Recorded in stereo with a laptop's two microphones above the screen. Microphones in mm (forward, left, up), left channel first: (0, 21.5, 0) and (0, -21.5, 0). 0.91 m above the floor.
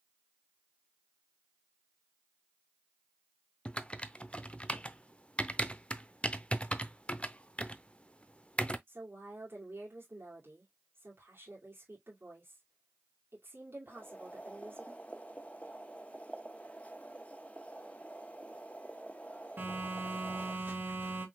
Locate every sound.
3.6 s typing on a keyboard: 25° left (ahead or behind), 0.6 m
8.9 s a woman speaking: 60° right (ahead or behind), 2 m
13.9 s boiling: 30° left (ahead or behind), 0.8 m
19.6 s a phone buzzing: 50° right (ahead or behind), 1.8 m